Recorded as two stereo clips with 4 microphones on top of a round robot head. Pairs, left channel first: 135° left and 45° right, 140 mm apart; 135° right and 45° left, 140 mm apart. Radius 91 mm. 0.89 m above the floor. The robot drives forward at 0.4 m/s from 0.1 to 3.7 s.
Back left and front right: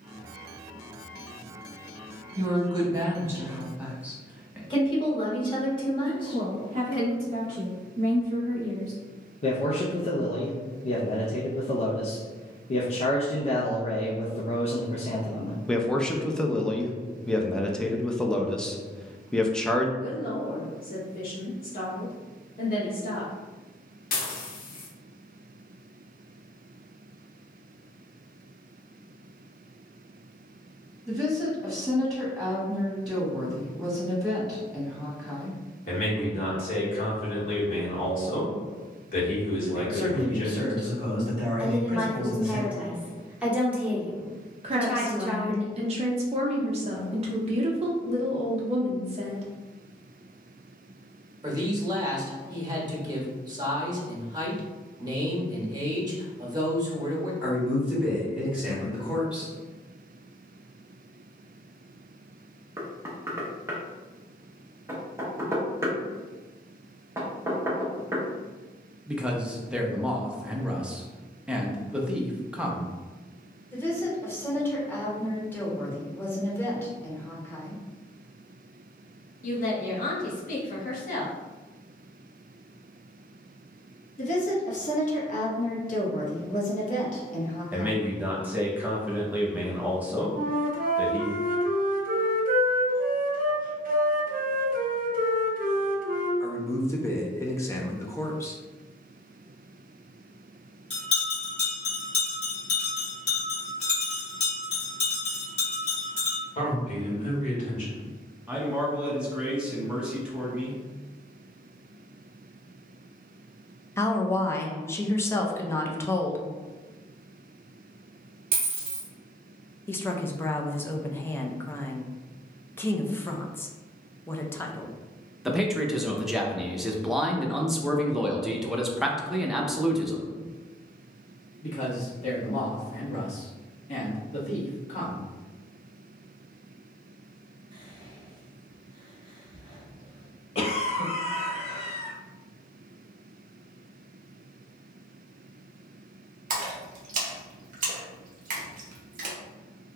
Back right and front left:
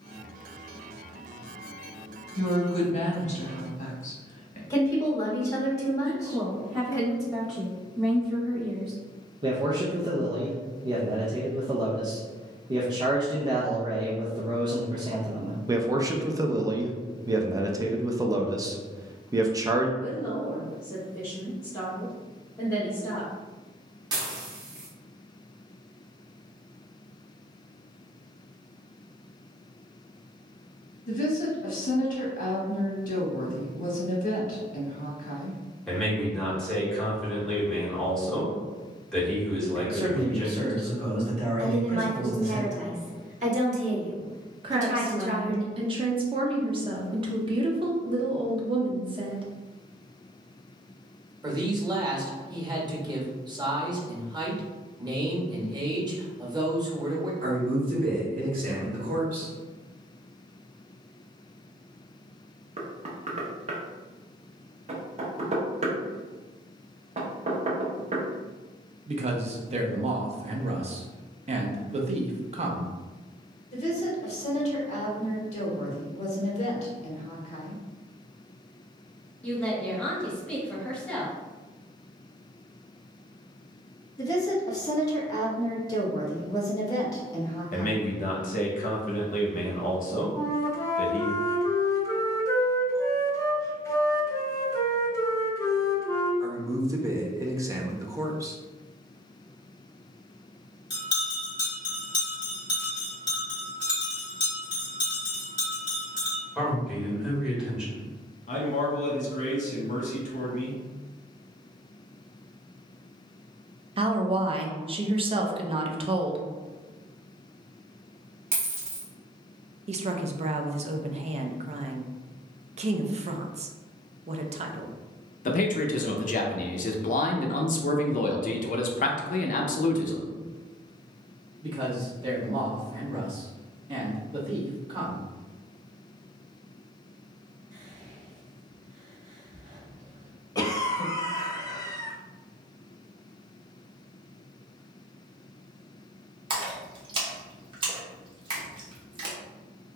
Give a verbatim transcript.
You're a good man, Mister Halifax. Can people love each other too much? Well, have feelings about you ring through her ears. We have worshipped with the lily, we have meditated with the lotus, we have charged in battle array with the rose and the chrysanthemum. We have worshipped with the lily, we have meditated with the lotus, we have charged... Good Lord, said the fisherman, startled, and then he stopped. The visit of Senator Abner Dilworthy was an event in Hawkeye. And may we not say confidently, man also, that he who is like certainly be absurd to suppose that there are any principles in paradise. I don't hear you. Cried John, and transforming herself into a beautiful little old woman, said, For these last he had to give size and height, name and age of those who were to witness. I removed the bed and examined the corpse. Because they're the moth and rust, and the thief come. The visit of Senator Abner Dilworthy was an event in Hawkeye. You let your auntie speak for herself. The visit of Senator Abner Dilworthy was an event in Hawkeye. And may we not say confidently, man also, that he... I removed the bed and examined the corpse. Arnold paid him every attention. I marvel at his grace and mercy toward me. How or why, she herself could not have told. He struck his brow with his open hand, crying, King of France, what a title. The patriotism of the Japanese is blind and unswerving loyalty to what is practically an absolutism. Because they're the moth and rust, and the thief come.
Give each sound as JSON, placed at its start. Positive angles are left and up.
{"t": 2.4, "sound": "a woman speaking", "azimuth_deg": -90, "distance_m": 1.0}
{"t": 4.7, "sound": "a woman speaking", "azimuth_deg": 170, "distance_m": 1.2}
{"t": 6.0, "sound": "a woman speaking", "azimuth_deg": -15, "distance_m": 1.0}
{"t": 9.4, "sound": "a man speaking", "azimuth_deg": 100, "distance_m": 0.6}
{"t": 15.7, "sound": "a man speaking", "azimuth_deg": 55, "distance_m": 0.5}
{"t": 20.0, "sound": "a woman speaking", "azimuth_deg": 155, "distance_m": 1.1}
{"t": 24.1, "sound": "dishes clattering", "azimuth_deg": 110, "distance_m": 0.8}
{"t": 31.1, "sound": "a woman speaking", "azimuth_deg": -130, "distance_m": 1.2}
{"t": 35.9, "sound": "a man speaking", "azimuth_deg": 140, "distance_m": 1.7}
{"t": 39.7, "sound": "a man speaking", "azimuth_deg": 85, "distance_m": 1.9}
{"t": 41.6, "sound": "a woman speaking", "azimuth_deg": 35, "distance_m": 1.3}
{"t": 44.6, "sound": "a woman speaking", "azimuth_deg": -5, "distance_m": 0.5}
{"t": 51.4, "sound": "a man speaking", "azimuth_deg": 0, "distance_m": 1.2}
{"t": 57.4, "sound": "a man speaking", "azimuth_deg": 45, "distance_m": 1.4}
{"t": 62.8, "sound": "knocking", "azimuth_deg": 20, "distance_m": 0.8}
{"t": 69.1, "sound": "a man speaking", "azimuth_deg": 35, "distance_m": 0.7}
{"t": 73.7, "sound": "a woman speaking", "azimuth_deg": -155, "distance_m": 1.4}
{"t": 79.4, "sound": "a woman speaking", "azimuth_deg": 145, "distance_m": 1.1}
{"t": 84.2, "sound": "a woman speaking", "azimuth_deg": 160, "distance_m": 1.0}
{"t": 87.7, "sound": "a man speaking", "azimuth_deg": -120, "distance_m": 0.9}
{"t": 90.3, "sound": "a flute", "azimuth_deg": -65, "distance_m": 0.7}
{"t": 96.4, "sound": "a man speaking", "azimuth_deg": 85, "distance_m": 0.7}
{"t": 100.9, "sound": "a bell", "azimuth_deg": 170, "distance_m": 1.9}
{"t": 106.5, "sound": "a man speaking", "azimuth_deg": 130, "distance_m": 1.6}
{"t": 108.5, "sound": "a man speaking", "azimuth_deg": -125, "distance_m": 1.2}
{"t": 114.0, "sound": "a woman speaking", "azimuth_deg": 70, "distance_m": 0.5}
{"t": 118.5, "sound": "a dropped coin", "azimuth_deg": 5, "distance_m": 1.4}
{"t": 119.9, "sound": "a woman speaking", "azimuth_deg": 65, "distance_m": 0.5}
{"t": 125.5, "sound": "a man speaking", "azimuth_deg": -130, "distance_m": 0.6}
{"t": 131.6, "sound": "a man speaking", "azimuth_deg": 100, "distance_m": 1.2}
{"t": 137.7, "sound": "whispering", "azimuth_deg": 10, "distance_m": 1.3}
{"t": 140.6, "sound": "a cough", "azimuth_deg": 170, "distance_m": 0.7}
{"t": 146.5, "sound": "a splash", "azimuth_deg": -10, "distance_m": 0.7}